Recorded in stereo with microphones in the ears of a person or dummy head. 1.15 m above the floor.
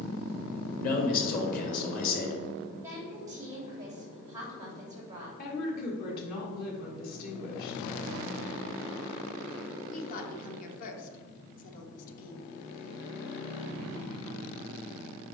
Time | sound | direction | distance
0.8 | a man speaking | 50° left (ahead or behind) | 1.7 m
2.8 | a woman speaking | 20° right (ahead or behind) | 2 m
5.4 | a woman speaking | 55° left (ahead or behind) | 1.6 m
9.9 | a woman speaking | 45° left (ahead or behind) | 1.1 m